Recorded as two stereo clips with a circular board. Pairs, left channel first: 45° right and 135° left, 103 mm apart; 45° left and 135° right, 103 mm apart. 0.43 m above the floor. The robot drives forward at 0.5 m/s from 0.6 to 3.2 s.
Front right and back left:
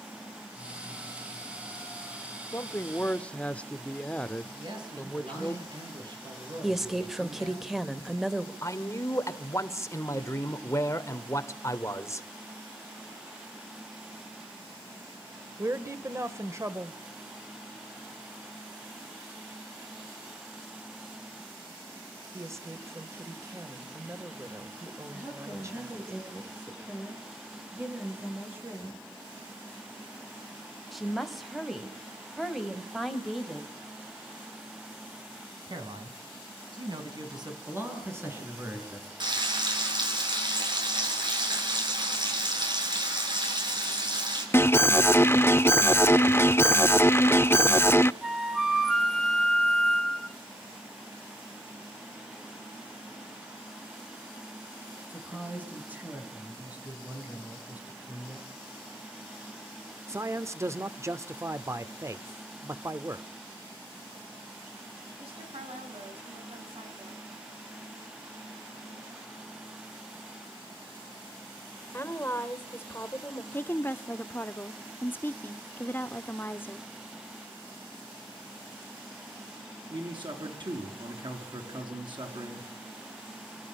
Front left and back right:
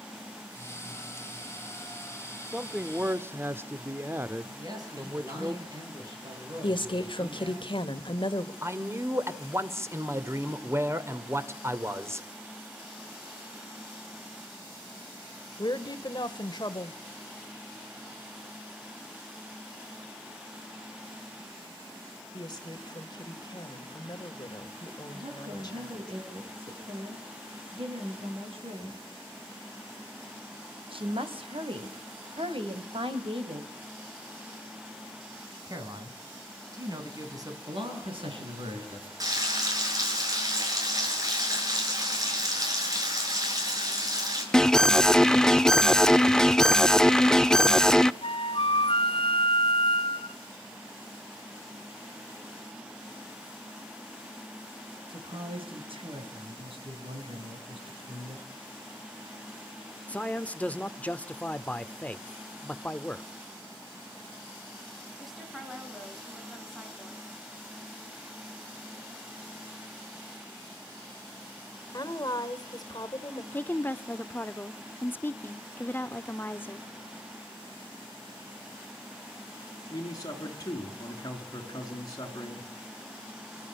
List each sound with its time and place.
2.5 s a man speaking: 65° right, 1.0 m; by 5.6 s 105° right, 1.0 m
4.6 s a man speaking: 175° left, 7 m
6.6 s a woman speaking: 50° left, 1.5 m
8.6 s a man speaking: 90° right, 1.8 m
15.6 s a woman speaking: 80° left, 1.5 m
22.3 s a woman speaking: 80° left, 2 m
25.1 s a woman speaking: 155° right, 9.5 m
30.9 s a woman speaking: 135° right, 2.5 m
35.7 s a man speaking: 175° left, 3.5 m
37.7 s a man speaking: 160° right, 6.5 m
39.2 s frying: 175° left, 8 m
44.5 s an alarm: 35° right, 0.6 m
48.2 s a flute: 45° left, 1.2 m
55.1 s a man speaking: 155° right, 4.5 m
60.1 s a man speaking: 110° left, 0.8 m
65.2 s a woman speaking: 135° left, 3.5 m
71.9 s a woman speaking: 15° left, 1.8 m
73.5 s a woman speaking: 5° right, 0.8 m
79.9 s a man speaking: 95° left, 5 m